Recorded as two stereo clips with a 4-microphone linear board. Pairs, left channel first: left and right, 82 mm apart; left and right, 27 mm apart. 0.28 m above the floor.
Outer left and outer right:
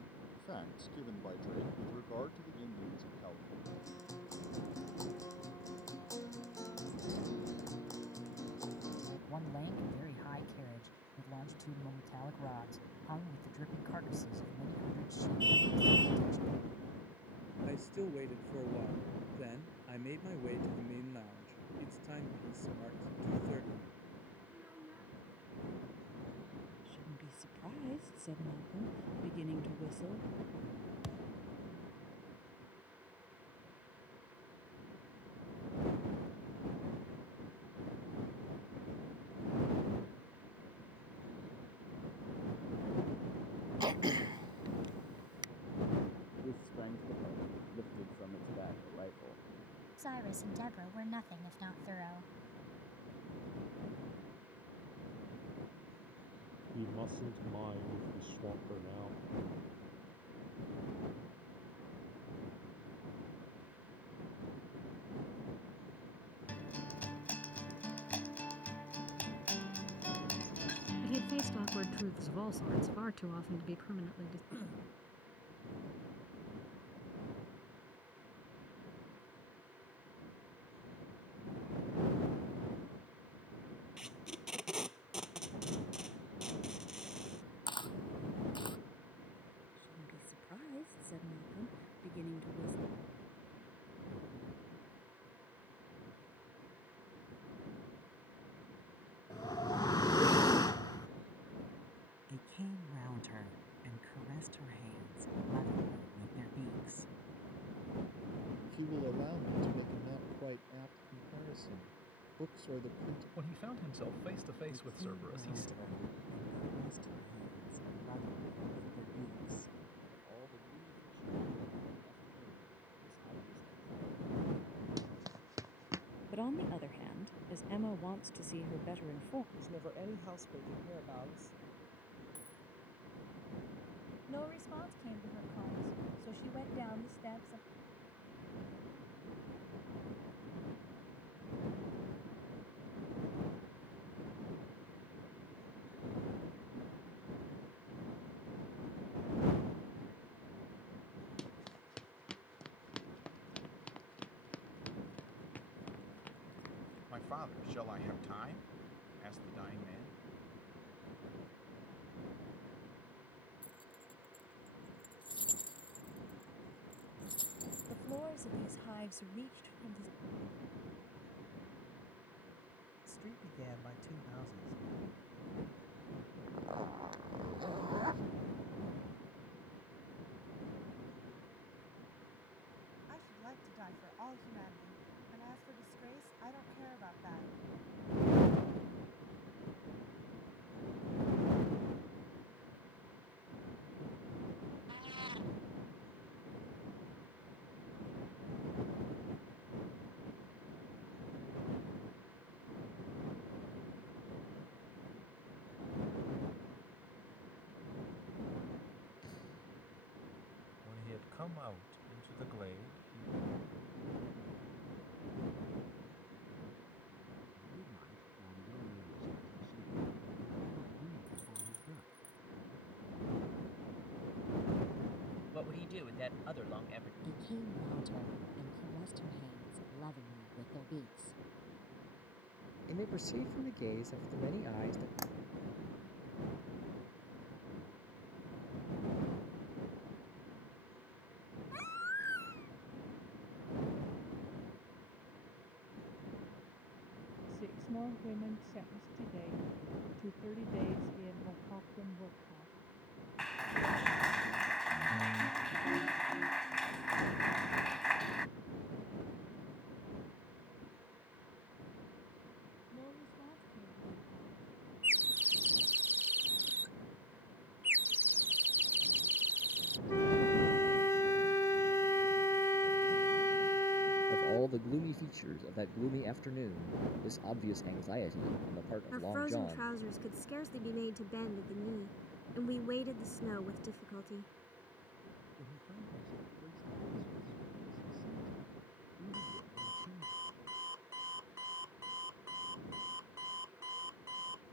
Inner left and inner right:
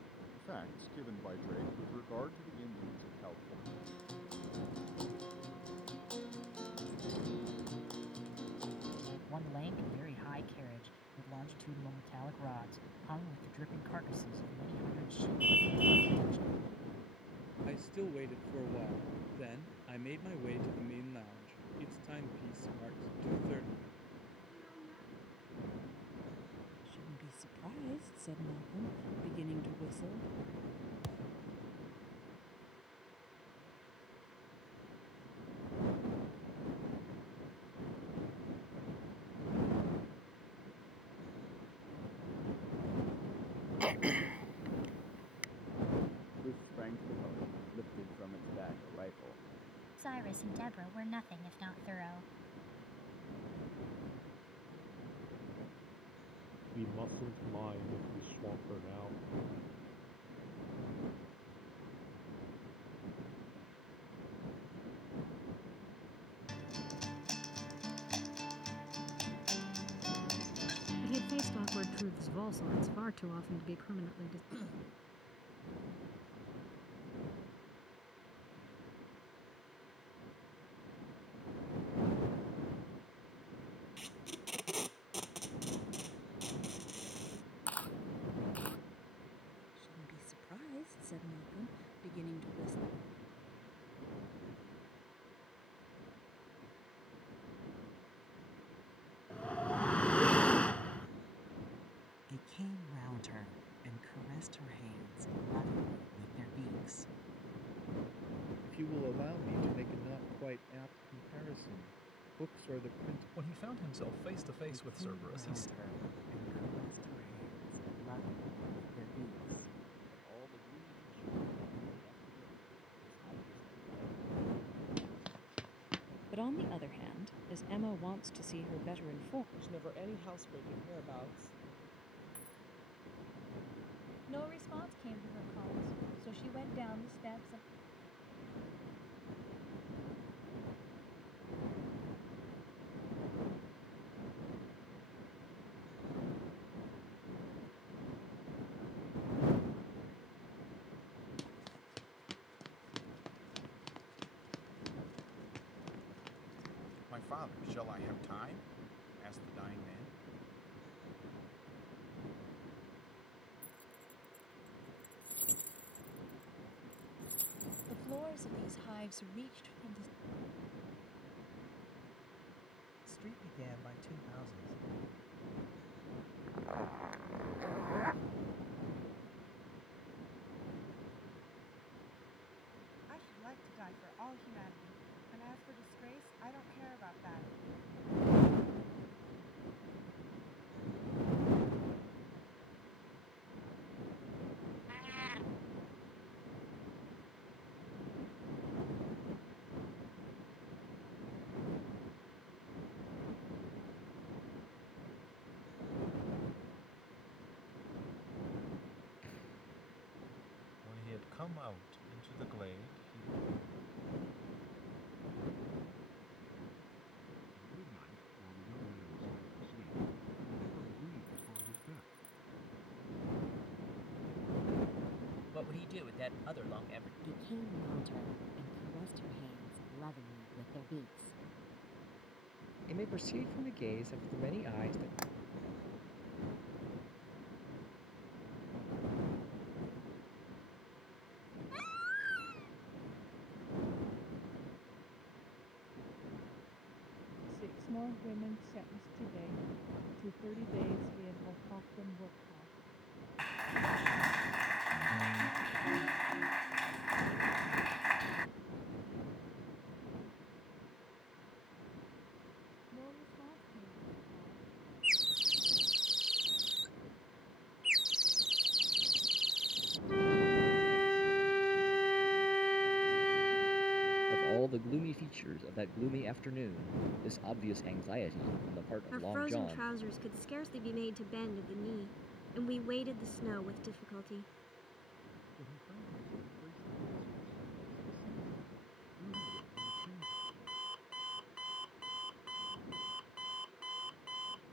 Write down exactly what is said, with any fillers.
Facts given by Drake with regard to the Indians of California. One lank and very high carriage with longitudinal metallic rods hung with the dripping carcasses of many hundred sheep. I still waited for a while. Then I made my way to the main lounge. Its timepiece marked two thirty. Shouldn't be surprised, said Malcolm, beginning to whistle. Ruth sprang to the podium, lifted from its back a rifle. Cyrus and Deborah were nothing if not thorough. We mustn't mind if we swamp her now. He had faced awkward truths of all sorts, far too often to be permanently dis- said Malcolm, beginning to whistle. They came round her and caressed her hands lovingly with their beaks. If you will allow me to make a not quite apt comparison, books are the print. When he found himself face to face with Cerberus, he said, and caressed her hands lovingly with their beaks. All the But on the other hand, as Emma wants to see her better informed, there's never any housebreaking hereabouts. No response came to her calls, so she went down the steps of... My father, shall I have time? Asked the dying man. The floors of these hives reached into... The street began by two houses. I should like to die for all humanity. And as for disgrace, I don't care about that. When he had come out into the glade, he... What would he do with that other long ever... They came round her and caressed her hands lovingly with their beaks. You may proceed from the gaze of the many eyes that... Six more women sentenced today to thirty days in Occoquan workhouse. No response came to the call. Of all the gloomy features of that gloomy afternoon, this obvious anxiety on the part of Our Long John... Our frozen trousers could scarcely be made to bend at the knee, and we waded the snow with difficulty.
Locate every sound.
0.4 s a man speaking: 70° left (ahead or behind); by 3.5 s 85° left
3.6 s a guitar: 40° left (ahead or behind)
9.3 s a man speaking: 45° left (ahead or behind)
15.4 s a car horn: 70° right (ahead or behind)
17.7 s a man speaking: 35° right (ahead or behind)
24.5 s a child speaking: 25° right (ahead or behind)
26.9 s a woman speaking: 5° right (ahead or behind)
31.0 s a thud: 5° right (ahead or behind)
43.8 s throat clearing: 70° right (ahead or behind)
46.4 s a man speaking: 75° left (ahead or behind)
50.0 s a woman speaking: 50° right (ahead or behind)
56.7 s a man speaking: 80° right
66.5 s a guitar: 20° left (ahead or behind)
71.0 s a woman speaking: centre (ahead or behind)
74.5 s throat clearing: 20° left (ahead or behind)
84.0 s tape being pulled: 5° right (ahead or behind)
87.7 s a camera shutter: 70° left (ahead or behind)
89.8 s a woman speaking: 25° left (ahead or behind)
99.3 s a whoosh: 55° left (ahead or behind)
102.3 s a woman speaking: 25° right (ahead or behind)
108.6 s a man speaking: 80° right
113.4 s a man speaking: 15° right (ahead or behind)
114.7 s a woman speaking: 70° left (ahead or behind)
120.1 s a man speaking: 60° right (ahead or behind)
125.0 s running footsteps: 45° right (ahead or behind); by 126.0 s 35° right (ahead or behind)
126.3 s a woman speaking: 25° left (ahead or behind)
129.5 s a woman speaking: 35° right (ahead or behind)
132.3 s a dropped coin: 55° right (ahead or behind)
134.3 s a woman speaking: 35° left (ahead or behind)
151.4 s running footsteps: 5° left (ahead or behind); by 157.0 s 20° left (ahead or behind)
157.1 s a man speaking: 10° right (ahead or behind)
163.6 s keys jangling: 85° left
167.9 s a woman speaking: 30° left (ahead or behind)
173.1 s a man speaking: 35° left (ahead or behind)
176.5 s a zipper: 80° right
183.1 s a woman speaking: 45° right (ahead or behind)
194.9 s a cat meowing: 80° right
209.2 s an explosion: 60° left (ahead or behind)
210.8 s a man speaking: 30° right (ahead or behind)
217.6 s a man speaking: 55° right (ahead or behind)
221.3 s keys jangling: 60° right (ahead or behind)
225.5 s a man speaking: 10° left (ahead or behind)
227.2 s a woman speaking: 55° left (ahead or behind)
232.9 s a man speaking: 40° left (ahead or behind)
235.2 s tapping: 40° right (ahead or behind)
241.7 s a baby crying: 35° left (ahead or behind)
247.5 s a woman speaking: centre (ahead or behind)
253.4 s a clap: 5° left (ahead or behind)
262.9 s a woman speaking: 85° left
265.0 s a bird: 25° right (ahead or behind)
270.1 s a flute: 40° left (ahead or behind)
274.3 s a man speaking: 45° left (ahead or behind)
279.1 s a woman speaking: 35° left (ahead or behind)
285.6 s a man speaking: 60° right (ahead or behind)
289.3 s an alarm clock: 40° right (ahead or behind)